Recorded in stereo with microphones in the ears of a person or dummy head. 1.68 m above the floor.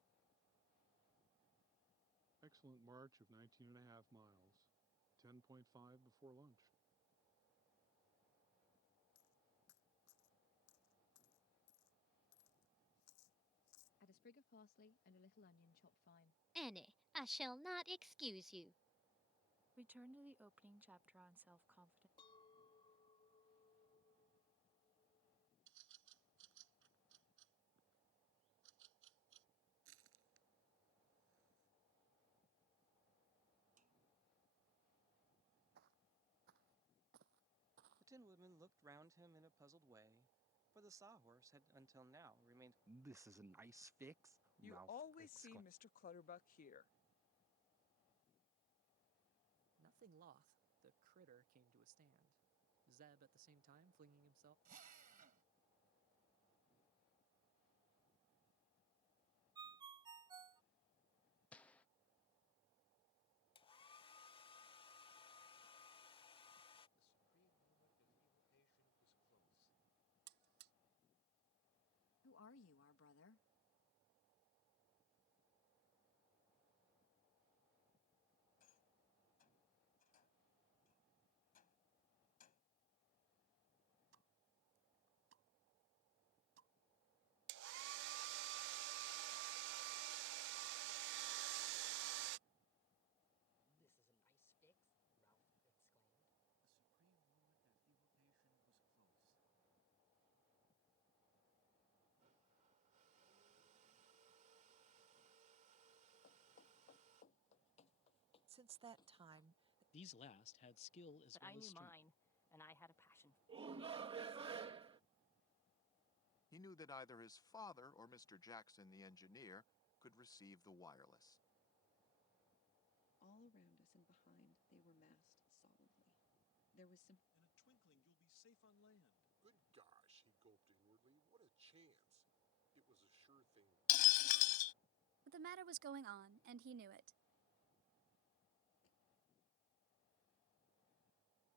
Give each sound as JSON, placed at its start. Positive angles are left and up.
{"t": 2.4, "sound": "a man speaking", "side_deg": -25}
{"t": 9.2, "sound": "a dropped coin", "side_deg": 85}
{"t": 14.0, "sound": "a woman speaking", "side_deg": 55}
{"t": 16.6, "sound": "a woman speaking", "side_deg": 0}
{"t": 19.8, "sound": "a woman speaking", "side_deg": -10}
{"t": 22.2, "sound": "a clink", "side_deg": 25}
{"t": 25.7, "sound": "a bird", "side_deg": -70}
{"t": 29.9, "sound": "crushing", "side_deg": -80}
{"t": 33.8, "sound": "a snare drum", "side_deg": -45}
{"t": 35.8, "sound": "footsteps", "side_deg": -65}
{"t": 38.0, "sound": "a man speaking", "side_deg": -20}
{"t": 42.9, "sound": "a man speaking", "side_deg": -20}
{"t": 44.6, "sound": "a woman speaking", "side_deg": 45}
{"t": 49.8, "sound": "a man speaking", "side_deg": -55}
{"t": 54.6, "sound": "a drill", "side_deg": -50}
{"t": 59.5, "sound": "a ringtone", "side_deg": -25}
{"t": 61.5, "sound": "a gunshot", "side_deg": 5}
{"t": 63.5, "sound": "a hair dryer", "side_deg": 30}
{"t": 67.0, "sound": "a man speaking", "side_deg": 65}
{"t": 70.3, "sound": "a buzzer", "side_deg": -60}
{"t": 72.2, "sound": "a woman speaking", "side_deg": 75}
{"t": 78.6, "sound": "a rattle", "side_deg": 45}
{"t": 84.1, "sound": "a pop", "side_deg": -85}
{"t": 87.5, "sound": "a hair dryer", "side_deg": -65}
{"t": 93.6, "sound": "a man speaking", "side_deg": 15}
{"t": 96.6, "sound": "a man speaking", "side_deg": -85}
{"t": 102.2, "sound": "a blender", "side_deg": -40}
{"t": 106.2, "sound": "footsteps", "side_deg": 50}
{"t": 108.5, "sound": "a woman speaking", "side_deg": -30}
{"t": 109.9, "sound": "a man speaking", "side_deg": 35}
{"t": 111.3, "sound": "a woman speaking", "side_deg": 15}
{"t": 113.5, "sound": "a shout", "side_deg": -35}
{"t": 116.5, "sound": "a man speaking", "side_deg": 20}
{"t": 123.2, "sound": "a woman speaking", "side_deg": 45}
{"t": 127.3, "sound": "a man speaking", "side_deg": 70}
{"t": 129.4, "sound": "a man speaking", "side_deg": -35}
{"t": 133.9, "sound": "breaking glass", "side_deg": 45}
{"t": 135.3, "sound": "a woman speaking", "side_deg": -60}
{"t": 138.8, "sound": "a drawer", "side_deg": 80}